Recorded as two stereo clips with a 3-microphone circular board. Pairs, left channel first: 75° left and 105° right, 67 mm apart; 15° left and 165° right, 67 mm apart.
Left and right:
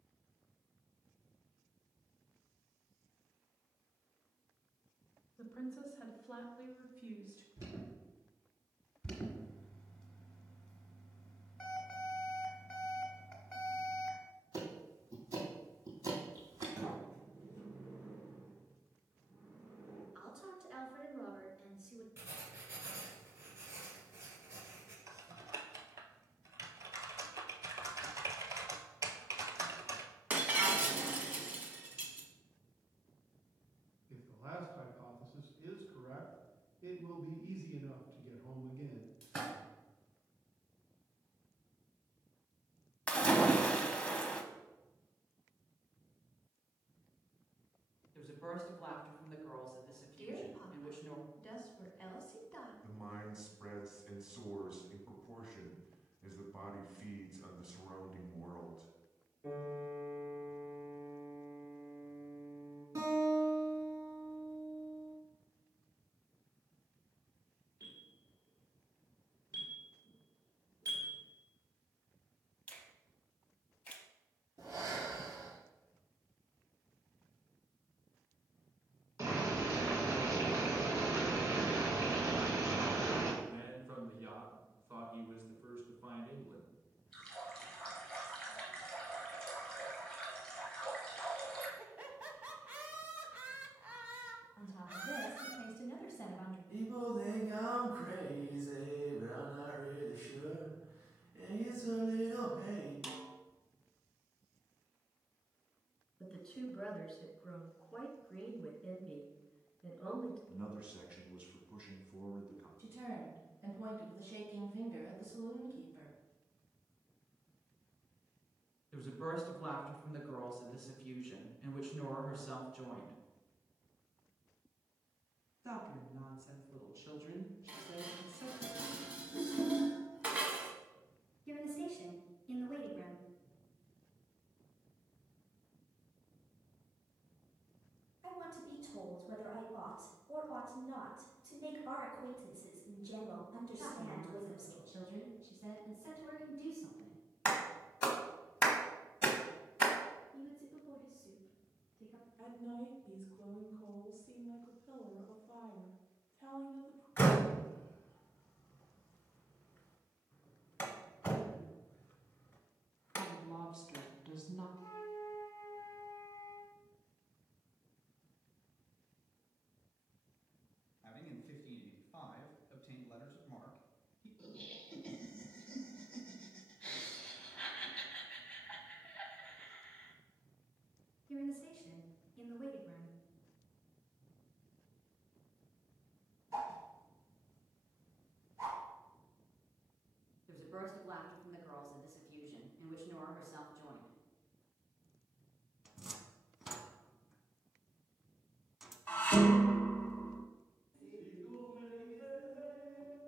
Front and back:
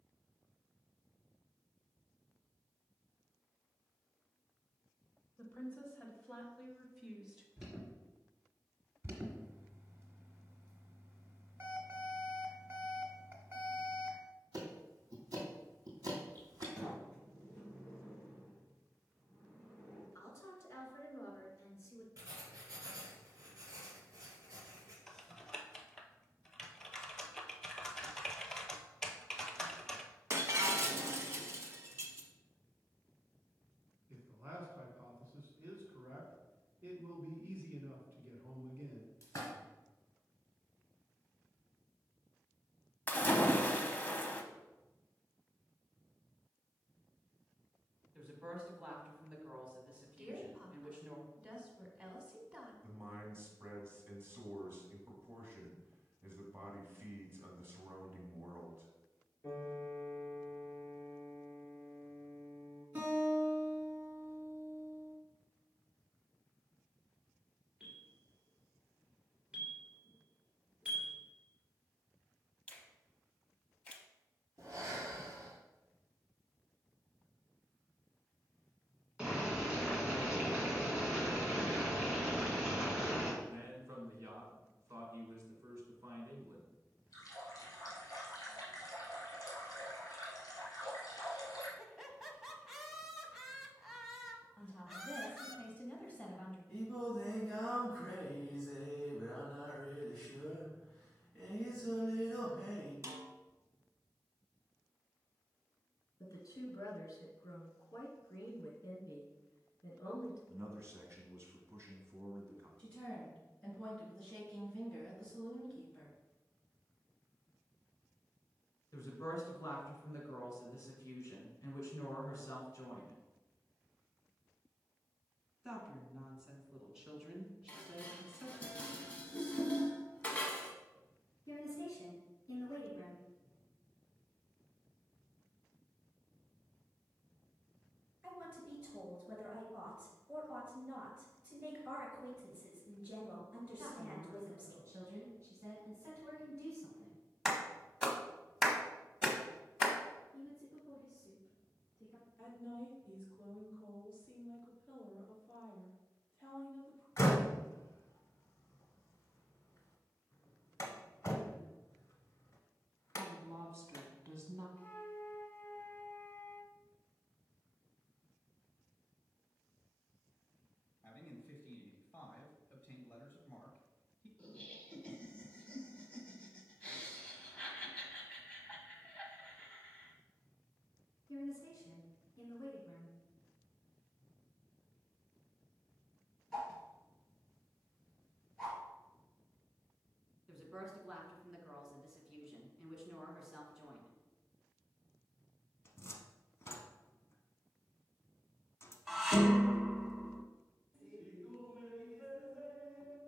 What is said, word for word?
The princess had flatly refused. I'll talk to Alfred and Robert and see what... If the last hypothesis is correct, it will be easy enough to get home again. There was a burst of laughter from the girls at this effusion, in which no... Does for Elsie done. The mind spreads and soars in proportion as the body feeds on the surrounding world. Thought he was the first to find England. On top of this, he placed another set of under. People think I'm crazy, but I'm not really sure. And it's a little pain. But the two brothers had grown quite green with envy, and only. Another section was for pushing forward the con. She turned and pointed with a shaking finger at the saloon keeper. There was a burst of laughter from the girls at this effusion, in which Nora herself joined. Stop your nonsense, little children, she said. You're in the station, in the waiting room. I want to be told whether I ought or ought not to make our acquaintances in general understand with themselves. Children, she said, and set to work and do something. He would sit before his soup. Take up. At night, these glowing coals seem like a pillar of fire, telling of the. The lobster does not. Having in fifteen eighty-five obtained letters of marque, he... You're in the station, in the waiting room. There was a burst of laughter from the girls at this effusion, in which Nora herself joined.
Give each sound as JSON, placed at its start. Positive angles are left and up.
{"t": 5.4, "sound": "a woman speaking", "azimuth_deg": 30, "distance_m": 1.3}
{"t": 7.6, "sound": "an alarm", "azimuth_deg": -80, "distance_m": 3.0}
{"t": 9.0, "sound": "an alarm", "azimuth_deg": 150, "distance_m": 1.2}
{"t": 14.5, "sound": "ticking", "azimuth_deg": -135, "distance_m": 2.5}
{"t": 16.8, "sound": "a sliding door", "azimuth_deg": -60, "distance_m": 3.0}
{"t": 20.1, "sound": "a woman speaking", "azimuth_deg": -25, "distance_m": 2.0}
{"t": 22.2, "sound": "writing", "azimuth_deg": -140, "distance_m": 1.8}
{"t": 25.1, "sound": "typing on a keyboard", "azimuth_deg": -65, "distance_m": 0.7}
{"t": 30.3, "sound": "breaking glass", "azimuth_deg": -155, "distance_m": 0.8}
{"t": 34.1, "sound": "a man speaking", "azimuth_deg": -120, "distance_m": 2.5}
{"t": 39.2, "sound": "a splash", "azimuth_deg": -10, "distance_m": 2.5}
{"t": 43.1, "sound": "a splash", "azimuth_deg": 30, "distance_m": 0.7}
{"t": 48.1, "sound": "a woman speaking", "azimuth_deg": 145, "distance_m": 1.6}
{"t": 50.2, "sound": "a woman speaking", "azimuth_deg": 135, "distance_m": 1.4}
{"t": 52.8, "sound": "a man speaking", "azimuth_deg": 180, "distance_m": 1.6}
{"t": 59.4, "sound": "a piano", "azimuth_deg": -40, "distance_m": 2.5}
{"t": 63.0, "sound": "a guitar", "azimuth_deg": -115, "distance_m": 2.5}
{"t": 67.8, "sound": "a bell", "azimuth_deg": -90, "distance_m": 3.0}
{"t": 72.7, "sound": "a finger snap", "azimuth_deg": 50, "distance_m": 0.8}
{"t": 74.6, "sound": "breathing", "azimuth_deg": -130, "distance_m": 1.9}
{"t": 79.2, "sound": "boiling", "azimuth_deg": -90, "distance_m": 2.0}
{"t": 83.4, "sound": "a man speaking", "azimuth_deg": -145, "distance_m": 1.7}
{"t": 87.1, "sound": "a running tap", "azimuth_deg": -10, "distance_m": 2.0}
{"t": 91.8, "sound": "laughter", "azimuth_deg": -85, "distance_m": 1.1}
{"t": 94.6, "sound": "a woman speaking", "azimuth_deg": 65, "distance_m": 1.5}
{"t": 96.7, "sound": "singing", "azimuth_deg": -60, "distance_m": 3.5}
{"t": 103.0, "sound": "a snare drum", "azimuth_deg": 170, "distance_m": 1.3}
{"t": 106.2, "sound": "a woman speaking", "azimuth_deg": -10, "distance_m": 3.0}
{"t": 110.5, "sound": "a man speaking", "azimuth_deg": -165, "distance_m": 1.8}
{"t": 112.8, "sound": "a woman speaking", "azimuth_deg": -60, "distance_m": 3.0}
{"t": 118.9, "sound": "a woman speaking", "azimuth_deg": -15, "distance_m": 2.0}
{"t": 125.6, "sound": "a woman speaking", "azimuth_deg": -85, "distance_m": 1.8}
{"t": 127.7, "sound": "dishes clattering", "azimuth_deg": -45, "distance_m": 0.9}
{"t": 131.5, "sound": "a woman speaking", "azimuth_deg": -15, "distance_m": 3.0}
{"t": 138.2, "sound": "a woman speaking", "azimuth_deg": -100, "distance_m": 3.0}
{"t": 143.8, "sound": "a woman speaking", "azimuth_deg": -140, "distance_m": 2.5}
{"t": 147.4, "sound": "a clap", "azimuth_deg": 115, "distance_m": 1.2}
{"t": 150.3, "sound": "a woman speaking", "azimuth_deg": -35, "distance_m": 2.5}
{"t": 152.4, "sound": "a woman speaking", "azimuth_deg": -45, "distance_m": 3.0}
{"t": 157.2, "sound": "a door slam", "azimuth_deg": 25, "distance_m": 1.1}
{"t": 163.2, "sound": "a woman speaking", "azimuth_deg": -175, "distance_m": 1.6}
{"t": 164.8, "sound": "a flute", "azimuth_deg": 75, "distance_m": 0.6}
{"t": 171.0, "sound": "a man speaking", "azimuth_deg": 50, "distance_m": 1.3}
{"t": 174.4, "sound": "laughter", "azimuth_deg": 45, "distance_m": 1.2}
{"t": 181.3, "sound": "a woman speaking", "azimuth_deg": -10, "distance_m": 2.5}
{"t": 186.5, "sound": "a whoosh", "azimuth_deg": -65, "distance_m": 2.5}
{"t": 190.5, "sound": "a woman speaking", "azimuth_deg": -85, "distance_m": 1.9}
{"t": 195.8, "sound": "a cupboard door", "azimuth_deg": -20, "distance_m": 0.6}
{"t": 199.1, "sound": "dishes clattering", "azimuth_deg": 115, "distance_m": 0.8}
{"t": 200.9, "sound": "laughter", "azimuth_deg": 130, "distance_m": 1.5}